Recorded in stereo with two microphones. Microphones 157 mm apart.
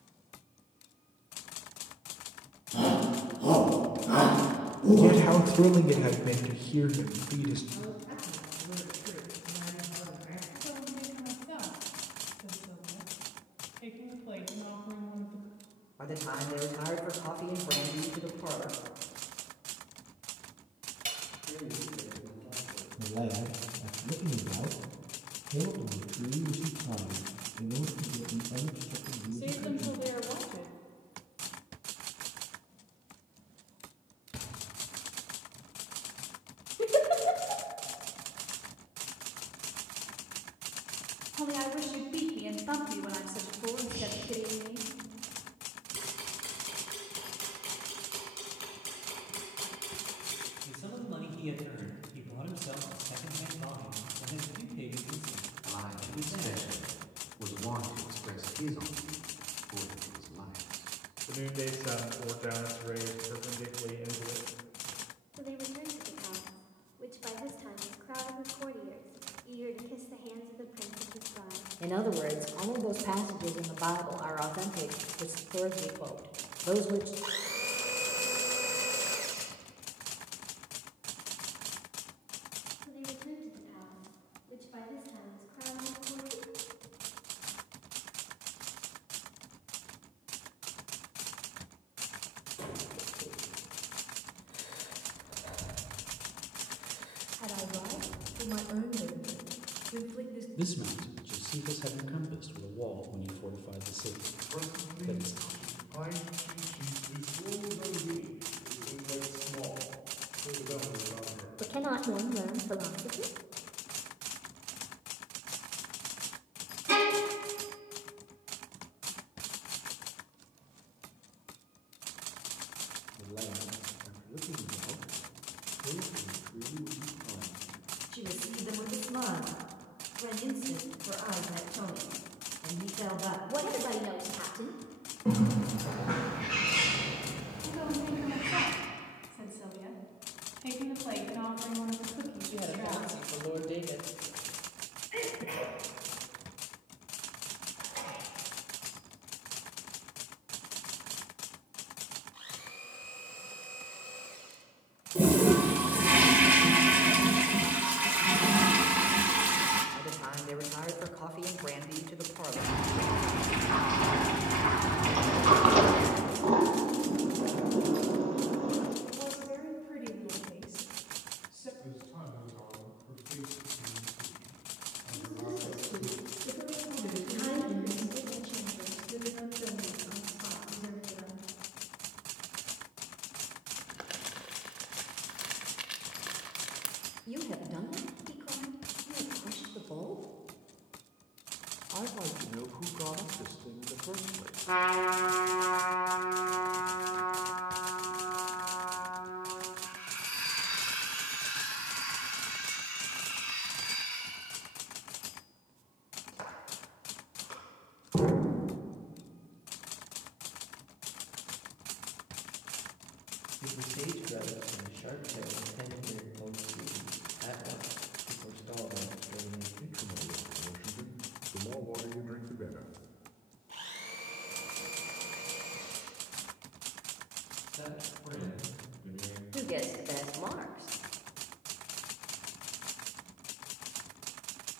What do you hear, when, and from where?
2.7 s a shout: 50° left (ahead or behind), 3 m; by 6.0 s 10° right (ahead or behind), 5 m
5.0 s a man speaking: 30° left (ahead or behind), 0.9 m
7.7 s a man speaking: 75° left (ahead or behind), 3 m
10.5 s a woman speaking: 55° left (ahead or behind), 2.5 m
14.5 s chewing: centre (ahead or behind), 1.0 m
16.0 s a man speaking: 20° left (ahead or behind), 1.4 m
17.7 s hammering: 65° right (ahead or behind), 0.9 m
21.5 s a man speaking: 5° left (ahead or behind), 5 m
23.0 s a man speaking: 50° right (ahead or behind), 1.5 m
29.3 s a woman speaking: 45° left (ahead or behind), 1.3 m
34.3 s a thud: 5° left (ahead or behind), 3 m
36.8 s a giggle: 35° left (ahead or behind), 1.0 m
41.3 s a woman speaking: 15° right (ahead or behind), 1.4 m
43.9 s breathing: 15° right (ahead or behind), 0.8 m
45.9 s ticking: 25° right (ahead or behind), 4.5 m
50.6 s a man speaking: 50° left (ahead or behind), 2 m
55.6 s a man speaking: 30° left (ahead or behind), 2 m
61.3 s a man speaking: 15° right (ahead or behind), 1.3 m
65.4 s a woman speaking: 20° right (ahead or behind), 1.2 m
71.8 s a woman speaking: 10° right (ahead or behind), 0.9 m
77.2 s a blender: 20° right (ahead or behind), 0.6 m
82.8 s a woman speaking: 45° left (ahead or behind), 4 m
86.3 s a cowbell: 10° left (ahead or behind), 2.5 m
92.6 s breathing: 40° left (ahead or behind), 1.5 m
97.4 s a woman speaking: centre (ahead or behind), 1.9 m
100.6 s a man speaking: 40° left (ahead or behind), 1.0 m
104.5 s a man speaking: 10° left (ahead or behind), 1.5 m
107.1 s a man speaking: 20° left (ahead or behind), 1.8 m
111.6 s a woman speaking: 10° right (ahead or behind), 0.8 m
116.9 s a violin: 15° right (ahead or behind), 1.9 m
123.2 s a man speaking: 15° left (ahead or behind), 1.4 m
128.1 s a woman speaking: 45° right (ahead or behind), 1.4 m
133.5 s a woman speaking: 20° right (ahead or behind), 1.0 m
135.2 s a bird: 5° left (ahead or behind), 3.5 m
137.6 s a woman speaking: 15° right (ahead or behind), 2.5 m
142.4 s a woman speaking: 45° left (ahead or behind), 1.5 m
145.1 s a sneeze: 65° left (ahead or behind), 2.5 m
147.8 s a sneeze: 60° left (ahead or behind), 3.5 m
152.3 s a blender: 10° left (ahead or behind), 1.9 m
155.2 s a toilet flushing: 10° right (ahead or behind), 0.8 m
159.9 s a man speaking: centre (ahead or behind), 0.9 m
162.6 s boiling: 65° left (ahead or behind), 4.5 m
165.0 s a sliding door: 45° right (ahead or behind), 1.8 m
169.0 s a woman speaking: 5° left (ahead or behind), 3 m
171.8 s a man speaking: 15° right (ahead or behind), 3.5 m
175.1 s a woman speaking: 65° left (ahead or behind), 3 m
177.3 s a woman speaking: centre (ahead or behind), 4.5 m
183.8 s crumpling: 5° right (ahead or behind), 0.6 m
187.3 s a woman speaking: 5° left (ahead or behind), 1.0 m
191.9 s a woman speaking: 15° right (ahead or behind), 0.8 m
194.7 s a trumpet: 25° left (ahead or behind), 1.9 m
199.8 s cutlery clinking: 15° left (ahead or behind), 2 m
206.3 s footsteps: 30° left (ahead or behind), 5 m; by 207.6 s 20° left (ahead or behind), 5.5 m
208.1 s an explosion: 25° left (ahead or behind), 1.0 m
213.6 s a man speaking: 50° left (ahead or behind), 1.6 m
219.8 s a man speaking: 15° left (ahead or behind), 1.0 m
223.7 s a blender: 80° left, 4 m
227.8 s a man speaking: 50° left (ahead or behind), 3 m
229.5 s a woman speaking: 15° right (ahead or behind), 1.1 m